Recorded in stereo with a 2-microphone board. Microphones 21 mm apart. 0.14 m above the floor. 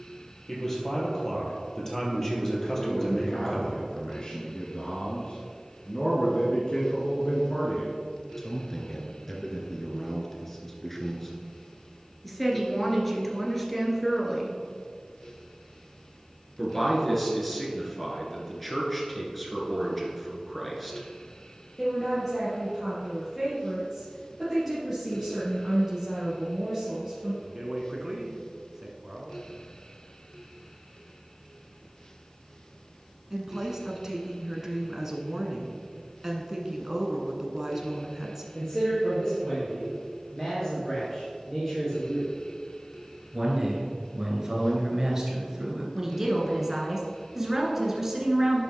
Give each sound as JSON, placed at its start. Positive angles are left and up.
{"t": 0.5, "sound": "a man speaking", "side_deg": 20, "distance_m": 3.0}
{"t": 2.8, "sound": "a man speaking", "side_deg": 40, "distance_m": 1.6}
{"t": 8.4, "sound": "a man speaking", "side_deg": 10, "distance_m": 1.8}
{"t": 12.2, "sound": "a woman speaking", "side_deg": 5, "distance_m": 1.8}
{"t": 16.6, "sound": "a man speaking", "side_deg": 5, "distance_m": 2.0}
{"t": 21.8, "sound": "a woman speaking", "side_deg": 5, "distance_m": 3.0}
{"t": 27.4, "sound": "a man speaking", "side_deg": -20, "distance_m": 1.4}
{"t": 33.3, "sound": "a woman speaking", "side_deg": -15, "distance_m": 1.1}
{"t": 38.5, "sound": "a man speaking", "side_deg": 20, "distance_m": 3.0}
{"t": 43.3, "sound": "a man speaking", "side_deg": -25, "distance_m": 2.5}
{"t": 46.0, "sound": "a woman speaking", "side_deg": -20, "distance_m": 1.8}